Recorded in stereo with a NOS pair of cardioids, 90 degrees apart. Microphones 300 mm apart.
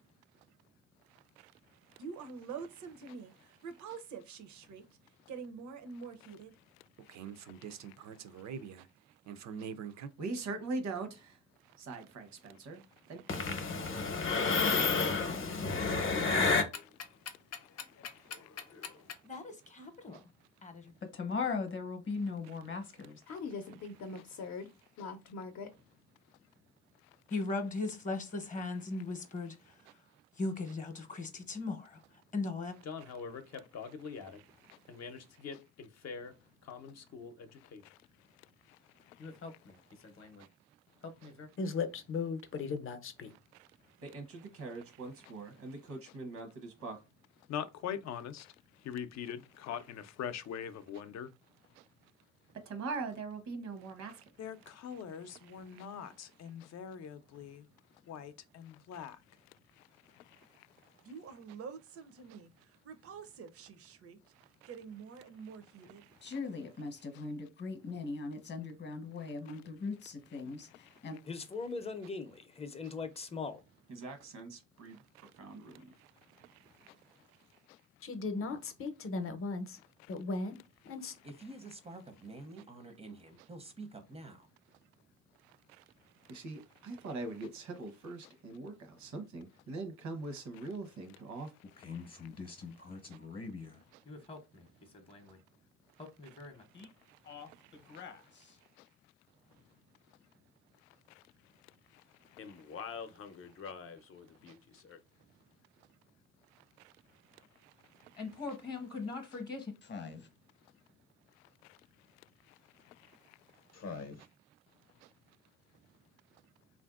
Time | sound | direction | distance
2.0 | a woman speaking | 70° right | 0.7 m
7.0 | a man speaking | 70° right | 0.5 m
10.2 | a man speaking | 65° right | 0.8 m
13.3 | breathing | 45° left | 0.8 m
16.7 | ticking | 60° left | 0.7 m
19.2 | a woman speaking | 25° left | 0.7 m
21.0 | a woman speaking | 40° left | 0.9 m
23.3 | a woman speaking | 60° left | 0.6 m
27.3 | a woman speaking | 25° left | 0.7 m
32.8 | a man speaking | 60° left | 0.6 m
39.2 | a man speaking | 45° left | 0.8 m
41.6 | a man speaking | 45° left | 0.6 m
44.0 | a man speaking | 65° right | 0.8 m
47.5 | a man speaking | 65° left | 0.5 m
52.5 | a woman speaking | 65° right | 0.8 m
54.4 | a woman speaking | 60° left | 0.5 m
61.0 | a woman speaking | 50° right | 0.5 m
66.2 | a woman speaking | 35° left | 0.9 m
71.3 | a man speaking | 20° left | 0.5 m
73.9 | a man speaking | 65° right | 0.9 m
78.0 | a woman speaking | 45° left | 0.7 m
81.2 | a woman speaking | 20° right | 0.5 m
86.3 | a man speaking | 70° right | 0.8 m
91.6 | a man speaking | 40° left | 0.9 m
94.0 | a man speaking | 20° left | 0.7 m
96.7 | a man speaking | 40° left | 0.8 m
102.4 | a man speaking | 50° left | 0.6 m
108.2 | a woman speaking | 35° left | 0.8 m
109.8 | a man speaking | 40° left | 0.9 m
113.7 | a man speaking | 50° left | 0.7 m